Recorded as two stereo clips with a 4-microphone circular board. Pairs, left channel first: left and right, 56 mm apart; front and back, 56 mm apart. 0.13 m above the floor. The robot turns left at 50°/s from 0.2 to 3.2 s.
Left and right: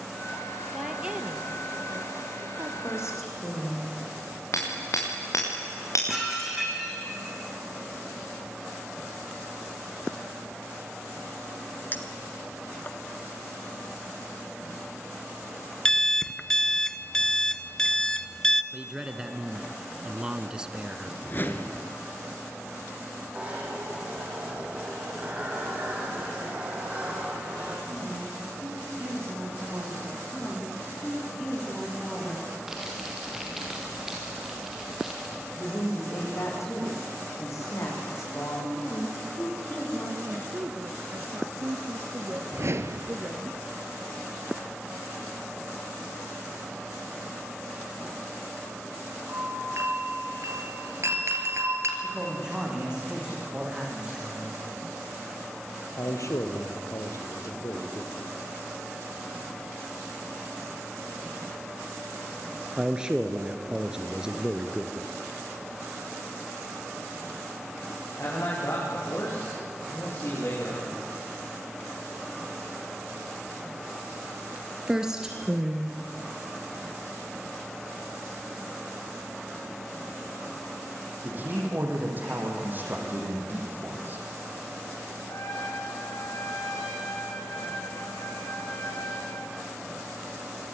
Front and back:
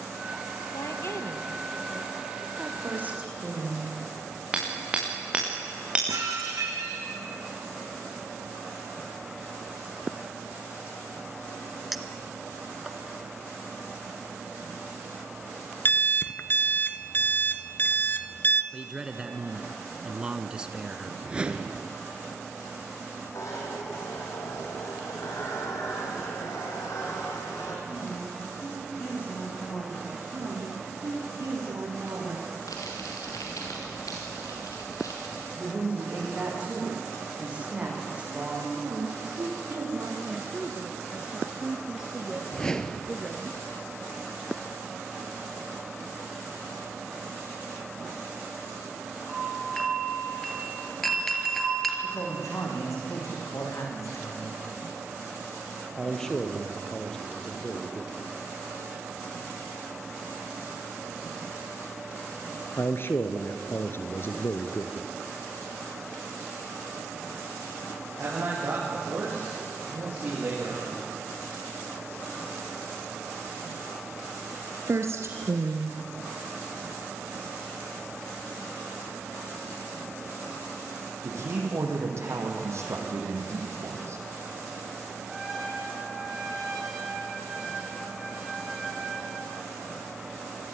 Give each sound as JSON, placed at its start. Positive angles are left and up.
{"t": 0.7, "sound": "a woman speaking", "azimuth_deg": -5, "distance_m": 2.5}
{"t": 2.8, "sound": "a woman speaking", "azimuth_deg": 135, "distance_m": 7.5}
{"t": 4.5, "sound": "hammering", "azimuth_deg": 110, "distance_m": 7.5}
{"t": 6.1, "sound": "dishes clattering", "azimuth_deg": -175, "distance_m": 6.0}
{"t": 11.9, "sound": "a clink", "azimuth_deg": 100, "distance_m": 1.0}
{"t": 15.8, "sound": "an alarm clock", "azimuth_deg": 15, "distance_m": 0.9}
{"t": 18.7, "sound": "a man speaking", "azimuth_deg": -135, "distance_m": 1.1}
{"t": 21.2, "sound": "a whoosh", "azimuth_deg": 120, "distance_m": 2.0}
{"t": 23.4, "sound": "a zipper", "azimuth_deg": -25, "distance_m": 5.5}
{"t": 27.9, "sound": "a woman speaking", "azimuth_deg": -50, "distance_m": 10.0}
{"t": 30.3, "sound": "a woman speaking", "azimuth_deg": 160, "distance_m": 8.0}
{"t": 32.7, "sound": "crumpling", "azimuth_deg": -5, "distance_m": 5.0}
{"t": 35.5, "sound": "a woman speaking", "azimuth_deg": 115, "distance_m": 8.5}
{"t": 38.8, "sound": "a woman speaking", "azimuth_deg": 135, "distance_m": 9.0}
{"t": 40.2, "sound": "a woman speaking", "azimuth_deg": -105, "distance_m": 1.8}
{"t": 42.5, "sound": "a whoosh", "azimuth_deg": -75, "distance_m": 1.7}
{"t": 49.3, "sound": "a doorbell", "azimuth_deg": -85, "distance_m": 3.5}
{"t": 52.0, "sound": "a man speaking", "azimuth_deg": -15, "distance_m": 8.5}
{"t": 56.0, "sound": "a man speaking", "azimuth_deg": 80, "distance_m": 3.5}
{"t": 62.8, "sound": "a man speaking", "azimuth_deg": -20, "distance_m": 2.0}
{"t": 68.2, "sound": "a man speaking", "azimuth_deg": 130, "distance_m": 8.5}
{"t": 74.9, "sound": "a woman speaking", "azimuth_deg": -170, "distance_m": 2.0}
{"t": 81.2, "sound": "a man speaking", "azimuth_deg": -145, "distance_m": 6.0}
{"t": 85.3, "sound": "a trumpet", "azimuth_deg": 95, "distance_m": 3.0}